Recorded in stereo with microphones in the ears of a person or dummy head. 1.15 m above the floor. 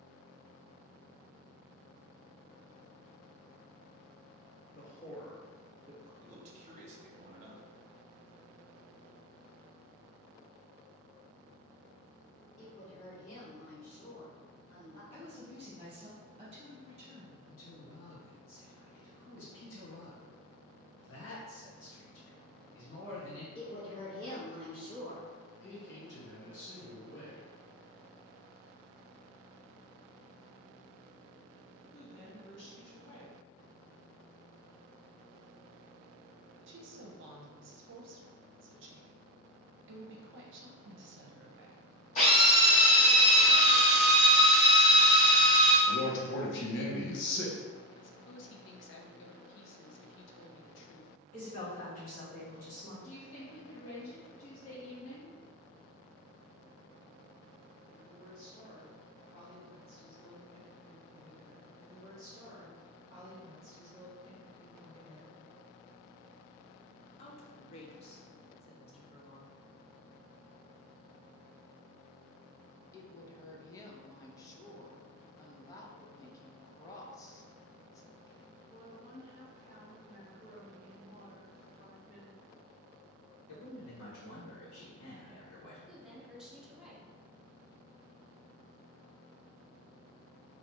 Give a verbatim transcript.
The horror. They looked curiously at one another. It would hurt him, I'm sure. Unlucky. I was amusing myself until you returned to hug and say hi. Who is Peter Rock? That, said the stranger, is more than it... It would hurt him, I'm sure. Peter came to them in a similar way. Who then urged you to write? She's so fond of Missus Forster, said she. It would be quite shocking to send her away. A large part of humanity is sick. Suppose he thinks I would go to pieces if he told me the truth. Isabel found herself able to smile. Do you think we could arrange it for Tuesday evening? The word storm, Polly Wentz was located before there. The word storm, Polly Wentz was located before there. Outrageous, said Mister Furlong. It would hurt him, I'm sure, and that would make him cross, said Polly. Boil one half pound of macaroni in water for five minutes. It wouldn't have been much wonder if she had after what... Who then urged you to write?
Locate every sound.
4.7 s a man speaking: 35° left (ahead or behind), 0.7 m; by 6.1 s 30° right (ahead or behind), 0.8 m
6.2 s a man speaking: 40° right (ahead or behind), 1.0 m
12.6 s a woman speaking: 40° left (ahead or behind), 1.8 m
15.1 s a woman speaking: 30° right (ahead or behind), 1.2 m
17.5 s a man speaking: 60° left (ahead or behind), 1.3 m
23.6 s a woman speaking: 20° left (ahead or behind), 1.2 m
25.6 s a man speaking: 55° left (ahead or behind), 1.3 m
31.9 s a woman speaking: 55° left (ahead or behind), 1.6 m
36.7 s a woman speaking: 60° right (ahead or behind), 0.7 m
42.1 s a drill: 35° left (ahead or behind), 2.0 m
45.9 s a man speaking: 65° left (ahead or behind), 0.9 m
48.0 s a woman speaking: 60° left (ahead or behind), 0.6 m
51.3 s a woman speaking: 40° left (ahead or behind), 1.4 m
53.0 s a woman speaking: 45° left (ahead or behind), 0.9 m
57.9 s a woman speaking: 50° left (ahead or behind), 1.7 m
61.8 s a woman speaking: 15° right (ahead or behind), 1.6 m
67.2 s a woman speaking: 30° left (ahead or behind), 0.5 m
72.9 s a woman speaking: 20° left (ahead or behind), 0.5 m
78.7 s a woman speaking: 45° left (ahead or behind), 1.6 m
83.5 s a man speaking: 75° left (ahead or behind), 1.0 m
85.9 s a woman speaking: 5° right (ahead or behind), 0.8 m